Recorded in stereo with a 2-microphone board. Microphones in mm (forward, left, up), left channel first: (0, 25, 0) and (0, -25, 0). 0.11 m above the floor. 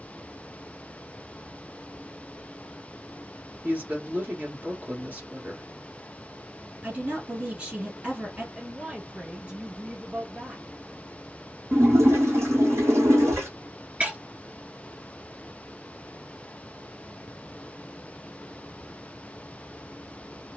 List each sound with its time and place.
3.6 s a woman speaking: 35° right (ahead or behind), 1.4 m
6.8 s a woman speaking: 20° right (ahead or behind), 2 m
8.6 s a woman speaking: 20° right (ahead or behind), 1.2 m
11.7 s a splash: 70° right (ahead or behind), 1.1 m
14.0 s breaking glass: 30° right (ahead or behind), 1.0 m